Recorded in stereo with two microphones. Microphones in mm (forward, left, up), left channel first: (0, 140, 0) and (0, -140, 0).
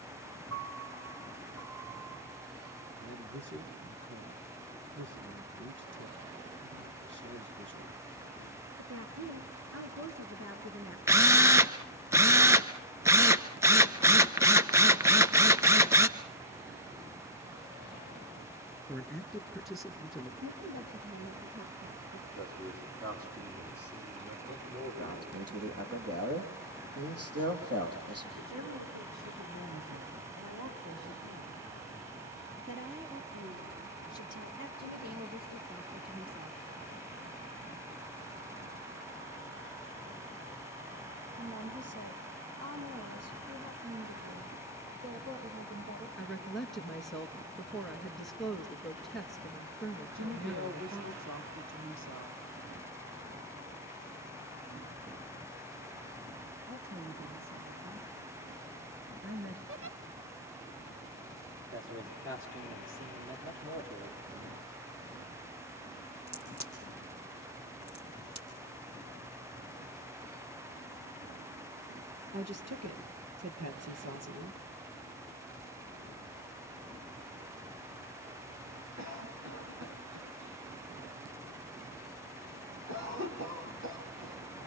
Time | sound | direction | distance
0.5 | a piano | 70° right (ahead or behind) | 4 m
3.0 | a man speaking | 40° right (ahead or behind) | 1.9 m
8.8 | a woman speaking | 55° right (ahead or behind) | 2 m
11.1 | a drill | 10° right (ahead or behind) | 1.3 m
18.9 | a man speaking | centre (ahead or behind) | 2.5 m
20.4 | a woman speaking | 65° right (ahead or behind) | 4 m
22.4 | a man speaking | 55° right (ahead or behind) | 7 m
25.0 | a man speaking | 60° right (ahead or behind) | 4.5 m
28.4 | a woman speaking | 70° right (ahead or behind) | 8 m
32.7 | a woman speaking | 45° right (ahead or behind) | 3.5 m
34.8 | a woman speaking | 35° right (ahead or behind) | 3.5 m
41.4 | a woman speaking | 60° right (ahead or behind) | 5 m
46.2 | a woman speaking | centre (ahead or behind) | 2 m
50.1 | a woman speaking | 75° right (ahead or behind) | 5.5 m
56.7 | a woman speaking | 50° right (ahead or behind) | 3 m
59.7 | a giggle | 50° right (ahead or behind) | 0.7 m
61.7 | a man speaking | 45° right (ahead or behind) | 4.5 m
66.3 | a crack | 70° right (ahead or behind) | 3 m
72.3 | a woman speaking | 65° right (ahead or behind) | 2.5 m
79.0 | a cough | 70° right (ahead or behind) | 7 m